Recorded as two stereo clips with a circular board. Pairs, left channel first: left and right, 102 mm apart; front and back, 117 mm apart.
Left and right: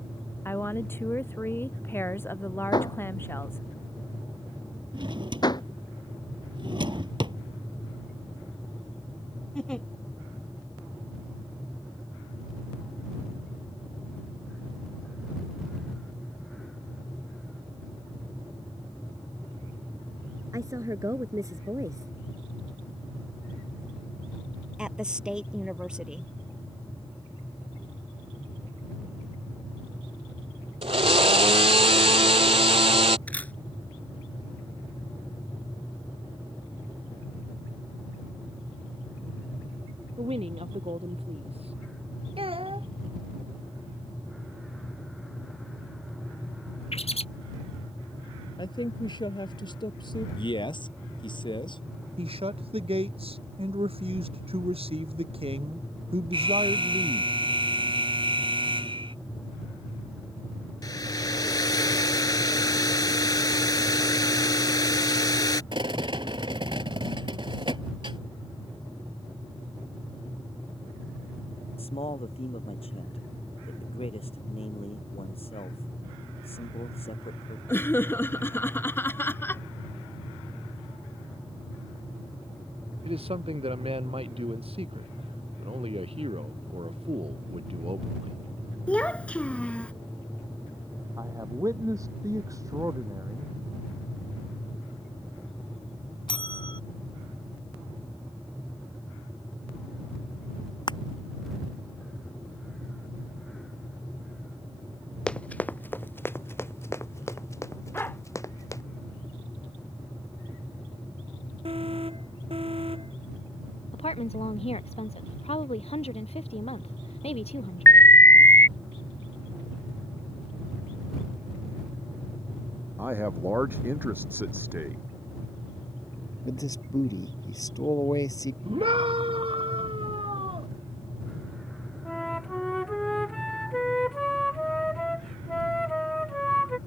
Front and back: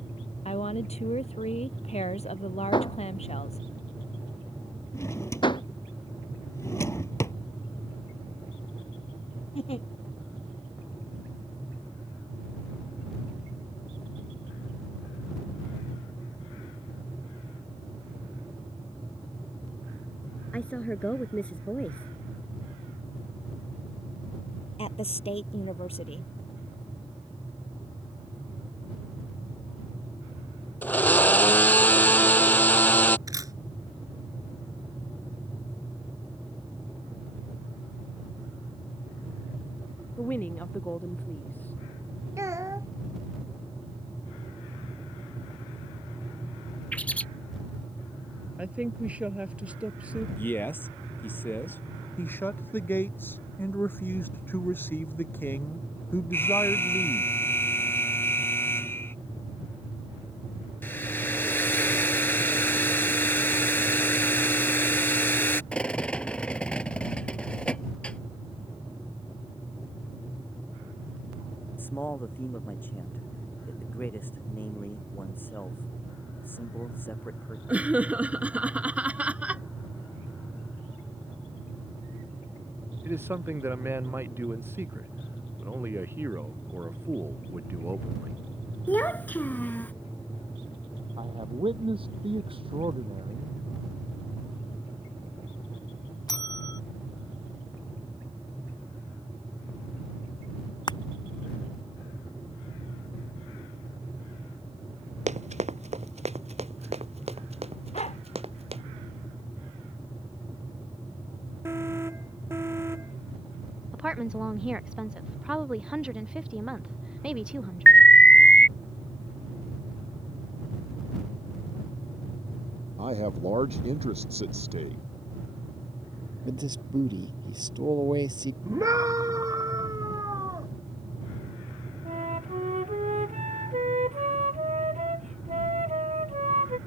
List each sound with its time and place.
0.5 s a woman speaking: 25° left
2.7 s hammering: 45° left
4.9 s a drawer: 60° right
9.6 s a giggle: 10° left
20.5 s a woman speaking: 70° right
24.8 s a woman speaking: 10° right
30.8 s a blender: 75° right
33.3 s a camera shutter: 150° left
40.2 s a woman speaking: 75° right
42.4 s a child speaking: 115° right
46.9 s a bird: 80° left
48.6 s a woman speaking: 105° left
50.4 s a man speaking: 70° left
52.2 s a man speaking: 75° right
56.3 s an alarm: 70° right
60.8 s a hair dryer: 65° left
65.7 s a rattle: 80° right
71.8 s a man speaking: 70° left
77.7 s laughter: 120° left
83.0 s a man speaking: 110° right
88.9 s a child speaking: 40° left
91.2 s a man speaking: 145° right
96.3 s a bell: 50° left
100.9 s crushing: 50° left
105.3 s running footsteps: 170° left; by 108.8 s 150° left
107.9 s a dog barking: 20° left
111.7 s an alarm: 115° right
113.9 s a woman speaking: 95° left
117.9 s an alarm: 65° left
123.0 s a man speaking: 160° right
126.5 s a man speaking: 135° left
128.6 s a scream: 120° right
132.1 s a flute: 175° left